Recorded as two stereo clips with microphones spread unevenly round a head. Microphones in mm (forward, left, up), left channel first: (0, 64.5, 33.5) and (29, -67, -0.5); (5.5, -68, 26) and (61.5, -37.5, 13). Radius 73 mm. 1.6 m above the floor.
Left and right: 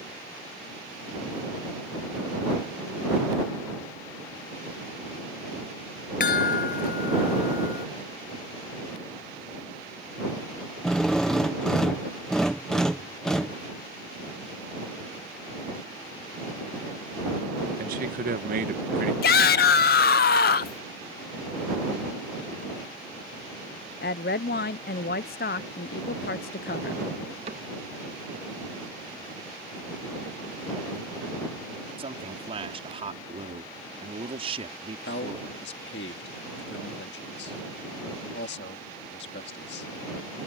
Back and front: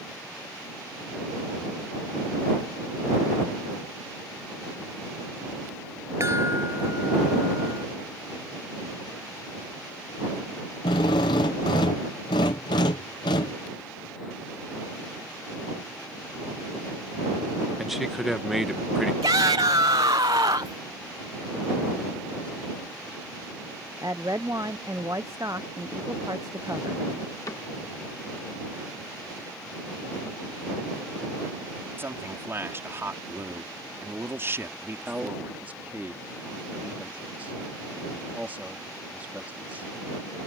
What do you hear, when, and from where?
6.2 s a chime: 105° left
10.8 s a drill: 170° right
17.8 s a man speaking: 60° right
19.2 s a shout: 90° left
24.0 s a woman speaking: 100° left
27.5 s a cupboard door: 130° right
32.0 s a man speaking: 25° right
35.0 s a man speaking: 110° left